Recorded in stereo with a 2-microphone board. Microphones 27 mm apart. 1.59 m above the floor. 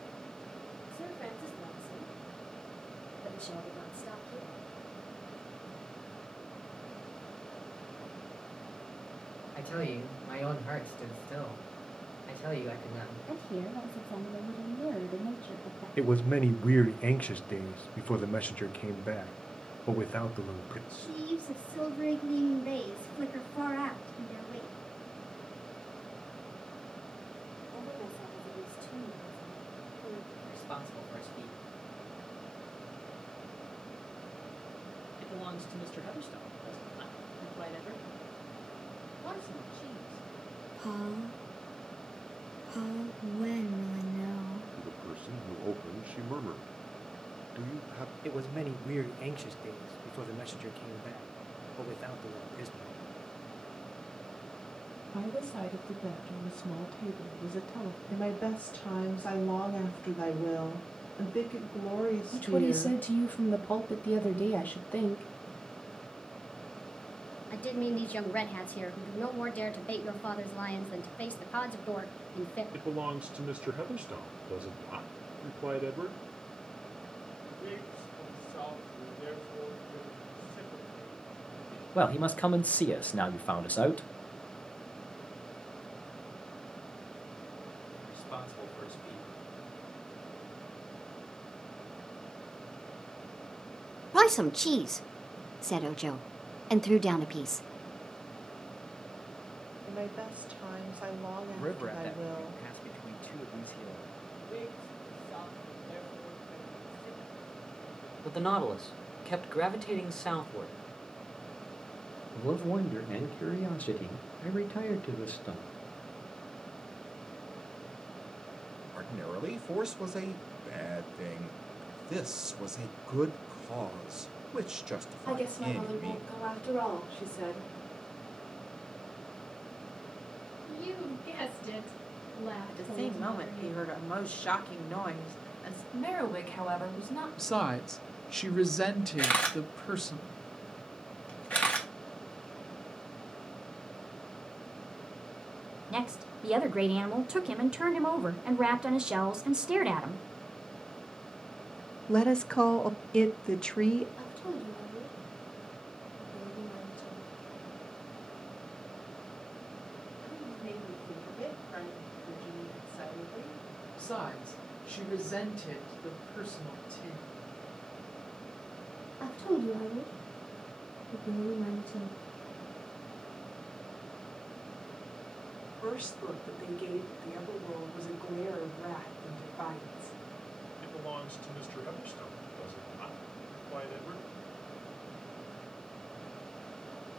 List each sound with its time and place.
0.9 s a woman speaking: 45° left (ahead or behind), 5.5 m
3.2 s a woman speaking: 45° left (ahead or behind), 5 m
9.6 s a man speaking: 75° left (ahead or behind), 2.5 m
13.3 s a woman speaking: 70° left (ahead or behind), 1.3 m
16.0 s a man speaking: 55° left (ahead or behind), 0.7 m
20.9 s a woman speaking: 50° left (ahead or behind), 6 m
27.7 s a woman speaking: 60° left (ahead or behind), 4 m
30.4 s a man speaking: 45° left (ahead or behind), 3.5 m
35.2 s a man speaking: 40° left (ahead or behind), 2.5 m
39.2 s a woman speaking: 60° left (ahead or behind), 6 m
40.8 s a woman speaking: 5° right (ahead or behind), 0.8 m
44.8 s a man speaking: 55° right (ahead or behind), 0.5 m
48.2 s a man speaking: centre (ahead or behind), 0.9 m
55.1 s a woman speaking: 25° left (ahead or behind), 2 m
58.1 s a woman speaking: 80° left, 1.8 m
62.3 s a woman speaking: 80° left, 1.6 m
67.5 s a woman speaking: 70° left (ahead or behind), 1.2 m
72.7 s a man speaking: 55° right (ahead or behind), 0.8 m
77.5 s a man speaking: 55° left (ahead or behind), 3.5 m
82.0 s a man speaking: 65° left (ahead or behind), 0.9 m
87.9 s a man speaking: 70° left (ahead or behind), 4.5 m
94.1 s a woman speaking: 10° left (ahead or behind), 0.6 m
99.8 s a woman speaking: 60° right (ahead or behind), 1.0 m
101.5 s a man speaking: 75° left (ahead or behind), 0.8 m
104.4 s a man speaking: 55° left (ahead or behind), 5.5 m
108.2 s a man speaking: 25° left (ahead or behind), 1.3 m
112.3 s a man speaking: 65° left (ahead or behind), 1.0 m
119.0 s a man speaking: 20° right (ahead or behind), 0.8 m
125.2 s a woman speaking: 45° left (ahead or behind), 6 m
130.7 s a woman speaking: 80° left, 3.5 m
132.7 s a woman speaking: 50° left (ahead or behind), 1.2 m
135.9 s a woman speaking: 60° left (ahead or behind), 2.5 m
137.4 s a woman speaking: 20° left (ahead or behind), 0.6 m
139.2 s a camera shutter: 55° left (ahead or behind), 1.9 m
145.9 s a woman speaking: 30° right (ahead or behind), 0.7 m
152.1 s a woman speaking: 35° left (ahead or behind), 0.5 m
154.2 s a woman speaking: 75° left (ahead or behind), 3.5 m
160.2 s a woman speaking: 65° left (ahead or behind), 5.5 m
164.0 s a woman speaking: 40° left (ahead or behind), 2.5 m
169.2 s a woman speaking: 70° left (ahead or behind), 1.6 m
175.8 s a woman speaking: 65° left (ahead or behind), 5 m
180.8 s a man speaking: 70° left (ahead or behind), 3.5 m